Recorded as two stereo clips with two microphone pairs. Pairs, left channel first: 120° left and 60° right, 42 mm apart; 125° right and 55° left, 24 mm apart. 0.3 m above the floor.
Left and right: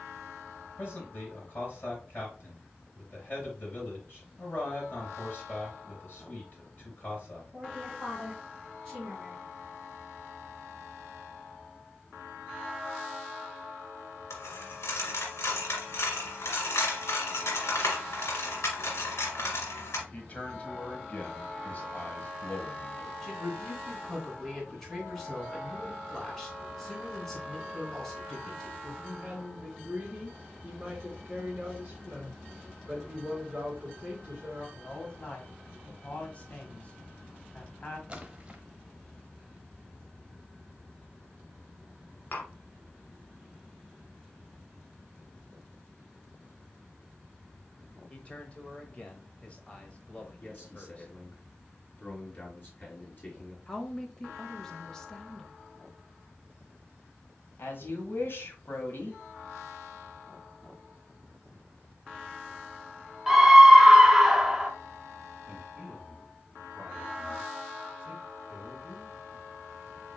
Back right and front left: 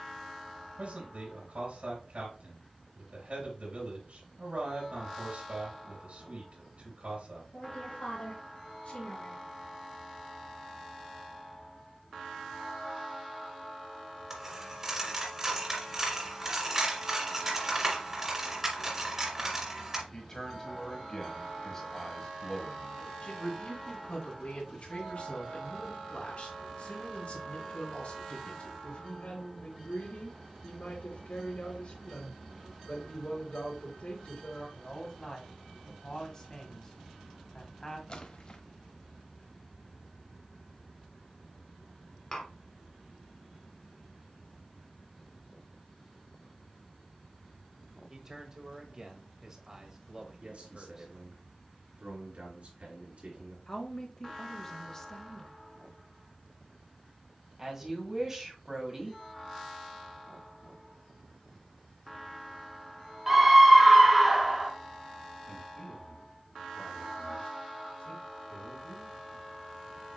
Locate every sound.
0.8 s a man speaking: 80° left, 3.5 m
7.5 s a woman speaking: 160° right, 2.5 m
14.3 s a dropped coin: 120° left, 1.8 m
20.1 s a man speaking: 170° left, 1.6 m
23.2 s a woman speaking: 155° right, 2.5 m
28.8 s a woman speaking: 130° right, 3 m
34.8 s a man speaking: 175° left, 1.7 m
38.1 s a splash: 110° right, 0.9 m
42.3 s tapping: 170° left, 1.6 m
48.1 s a man speaking: 85° left, 1.1 m
50.4 s a man speaking: 70° left, 3.5 m
53.7 s a woman speaking: 170° right, 0.9 m
57.6 s a woman speaking: 120° left, 1.7 m
63.3 s a scream: 10° right, 0.9 m
65.5 s a man speaking: 115° right, 3 m